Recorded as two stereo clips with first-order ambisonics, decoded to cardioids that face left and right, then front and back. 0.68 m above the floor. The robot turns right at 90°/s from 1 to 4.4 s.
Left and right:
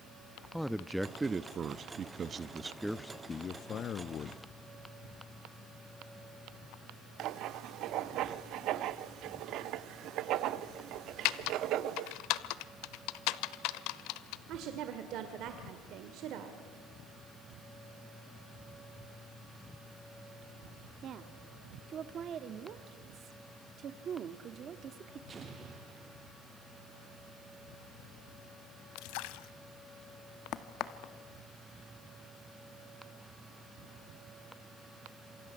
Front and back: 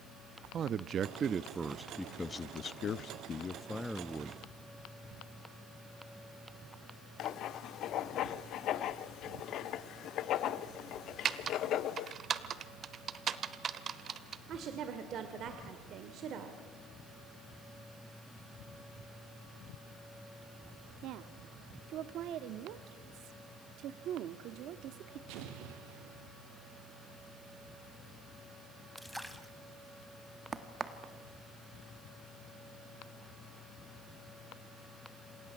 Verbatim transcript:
Well, it objected at first because of the scarcity of firewood. I should never have done for that kind of thing, should I? Now, to apply it in your case, to whom could you address a picture?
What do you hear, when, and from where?
0.5 s a man speaking: 175° right, 0.6 m; by 4.4 s 130° left, 0.6 m
7.2 s writing: 50° right, 0.7 m
11.2 s typing on a keyboard: 115° left, 1.0 m
14.5 s a woman speaking: 130° right, 1.8 m
21.0 s a woman speaking: 145° right, 1.2 m
25.3 s an explosion: 155° right, 3.5 m
29.0 s a splash: 90° left, 1.3 m
30.5 s a crack: 115° left, 1.2 m